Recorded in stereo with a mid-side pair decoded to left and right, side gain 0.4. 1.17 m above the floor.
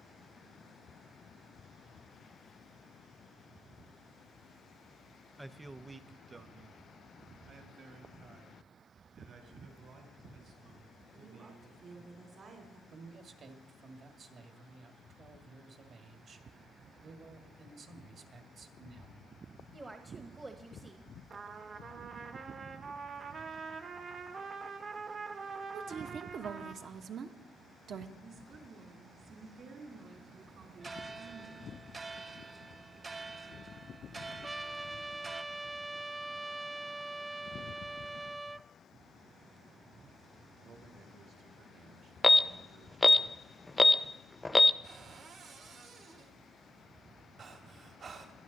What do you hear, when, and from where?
5.4 s a man speaking: 10° right, 0.8 m; by 12.1 s 70° right, 5 m
11.1 s a woman speaking: 60° right, 2.5 m
12.9 s a man speaking: 60° right, 2 m
19.7 s a woman speaking: 30° right, 1.0 m
21.3 s a trumpet: 55° right, 1.2 m
25.7 s a woman speaking: 70° right, 1.2 m
28.2 s a woman speaking: 65° right, 4 m
30.8 s a bell: 40° right, 1.1 m
34.4 s a trumpet: 20° right, 0.5 m
40.6 s a man speaking: 70° right, 2.5 m
42.2 s an alarm: 15° left, 0.6 m
44.8 s a cupboard door: 70° right, 1.9 m
47.4 s breathing: 60° right, 2 m